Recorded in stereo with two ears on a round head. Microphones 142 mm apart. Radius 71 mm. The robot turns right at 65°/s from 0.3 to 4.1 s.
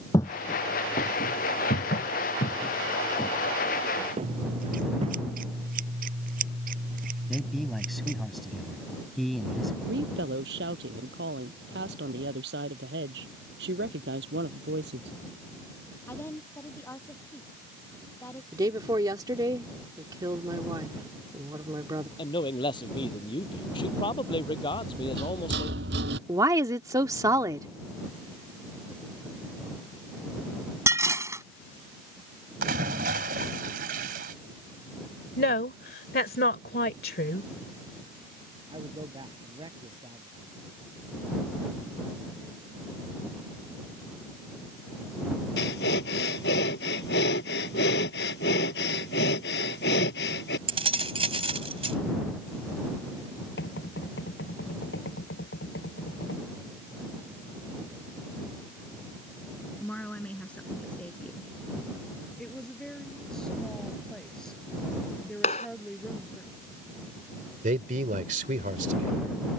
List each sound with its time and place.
0.1 s footsteps: 20° left (ahead or behind); by 5.2 s 35° right (ahead or behind)
4.2 s scissors: 60° right (ahead or behind)
7.3 s a man speaking: centre (ahead or behind)
9.8 s a woman speaking: 75° right (ahead or behind)
16.1 s a woman speaking: 15° left (ahead or behind)
18.5 s a woman speaking: 25° right (ahead or behind)
22.2 s a man speaking: 30° left (ahead or behind)
24.7 s a rattle: 75° right (ahead or behind)
26.3 s a woman speaking: 20° right (ahead or behind)
30.9 s dishes clattering: 20° right (ahead or behind)
32.6 s a splash: 60° right (ahead or behind)
35.4 s a woman speaking: 65° left (ahead or behind)
38.7 s a man speaking: 25° right (ahead or behind)
45.6 s breathing: 75° left (ahead or behind)
50.7 s keys jangling: 35° right (ahead or behind)
53.6 s knocking: 75° left (ahead or behind)
59.8 s a woman speaking: 10° left (ahead or behind)
62.4 s a woman speaking: 5° left (ahead or behind)
65.4 s a clap: 45° left (ahead or behind)
67.6 s a man speaking: 50° right (ahead or behind)